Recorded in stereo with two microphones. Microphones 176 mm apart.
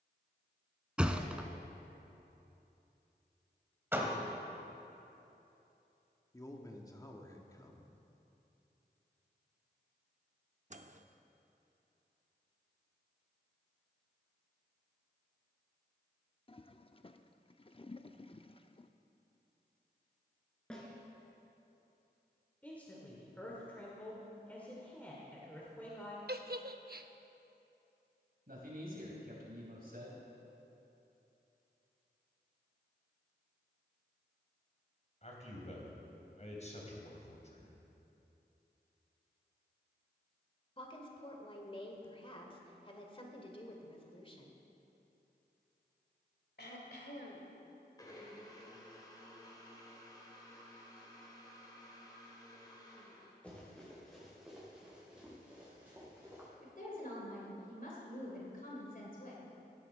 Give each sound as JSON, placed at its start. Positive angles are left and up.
{"t": 1.0, "sound": "a thud", "side_deg": -5, "distance_m": 0.9}
{"t": 3.9, "sound": "a door slam", "side_deg": -10, "distance_m": 1.6}
{"t": 6.3, "sound": "a man speaking", "side_deg": 20, "distance_m": 1.2}
{"t": 10.7, "sound": "a microwave", "side_deg": -40, "distance_m": 0.6}
{"t": 16.5, "sound": "a toilet flushing", "side_deg": 30, "distance_m": 0.5}
{"t": 20.7, "sound": "a snare drum", "side_deg": 5, "distance_m": 3.0}
{"t": 22.6, "sound": "a man speaking", "side_deg": 10, "distance_m": 2.0}
{"t": 26.3, "sound": "a giggle", "side_deg": -60, "distance_m": 0.6}
{"t": 28.5, "sound": "a man speaking", "side_deg": -55, "distance_m": 3.5}
{"t": 35.2, "sound": "a man speaking", "side_deg": 40, "distance_m": 3.0}
{"t": 40.8, "sound": "a woman speaking", "side_deg": 30, "distance_m": 1.9}
{"t": 46.6, "sound": "throat clearing", "side_deg": 70, "distance_m": 1.9}
{"t": 48.0, "sound": "a blender", "side_deg": 20, "distance_m": 3.0}
{"t": 53.4, "sound": "running footsteps", "side_deg": 5, "distance_m": 5.5}
{"t": 56.6, "sound": "a woman speaking", "side_deg": 55, "distance_m": 2.5}